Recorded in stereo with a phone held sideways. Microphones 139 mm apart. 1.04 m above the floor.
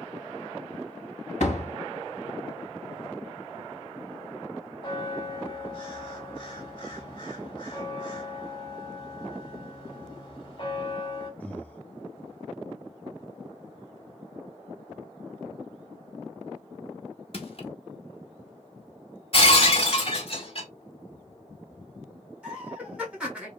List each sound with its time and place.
1.4 s a door slam: 65° left (ahead or behind), 0.8 m
4.8 s a bell: 35° left (ahead or behind), 1.5 m
11.4 s breathing: 10° left (ahead or behind), 0.7 m
17.3 s crushing: 50° left (ahead or behind), 0.7 m
19.3 s breaking glass: 50° left (ahead or behind), 1.3 m
22.4 s laughter: 10° right (ahead or behind), 1.4 m